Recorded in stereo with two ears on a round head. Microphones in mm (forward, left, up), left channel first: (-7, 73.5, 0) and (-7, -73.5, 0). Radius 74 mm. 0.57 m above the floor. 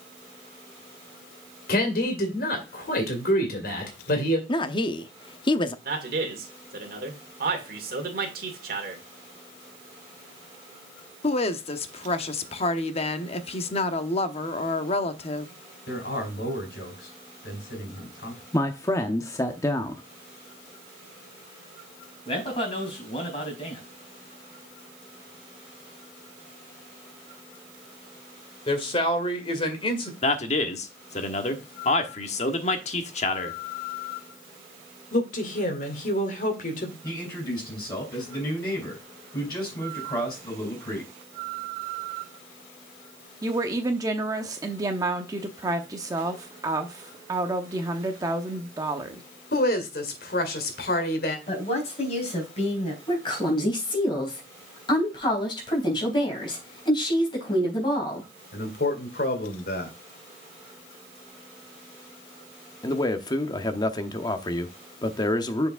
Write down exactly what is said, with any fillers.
Candide did not quite agree to that, but he... Not he. He was... That it is, said another. I freeze so that my teeth chatter. Who is this precious party, then, if he's not a lover or a relative? There are lower jokes than sitting on top. My friend sat down. Grandpapa knows one about a dam. Their salary is an incident. That it is, said another. I freeze so that my teeth chatter. Look to him, and he will help you to... He introduced himself as the new neighbor, who just moved across the little creek. You were even generous in the amount you deprived yourself of out of the hundred thousand dollars. Who is this precious party then? But what's the use of being a... We're clumsy seals, unpolished provincial bears, and she's the queen of the ball. An important problem, that. In the way of food, I have nothing to offer you, but there is a root.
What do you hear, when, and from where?
1.7 s a man speaking: 60° left (ahead or behind), 2.5 m
4.5 s a woman speaking: 30° left (ahead or behind), 0.7 m
5.8 s a man speaking: 60° right (ahead or behind), 2 m
11.2 s a woman speaking: 40° left (ahead or behind), 0.8 m
15.9 s a man speaking: 65° left (ahead or behind), 4.5 m
18.5 s a man speaking: 20° left (ahead or behind), 0.7 m
22.2 s a man speaking: 35° left (ahead or behind), 4 m
28.7 s a man speaking: 35° left (ahead or behind), 1.8 m
30.2 s a man speaking: 45° left (ahead or behind), 1.2 m
35.1 s a woman speaking: 50° left (ahead or behind), 2 m
37.0 s a man speaking: 25° left (ahead or behind), 4.5 m
43.4 s a woman speaking: 20° right (ahead or behind), 0.7 m
49.5 s a woman speaking: 60° left (ahead or behind), 1.9 m
51.5 s a woman speaking: 40° left (ahead or behind), 3.5 m
53.1 s a woman speaking: 30° left (ahead or behind), 3.5 m
58.5 s a man speaking: 60° left (ahead or behind), 1.9 m
62.8 s a man speaking: 25° left (ahead or behind), 0.7 m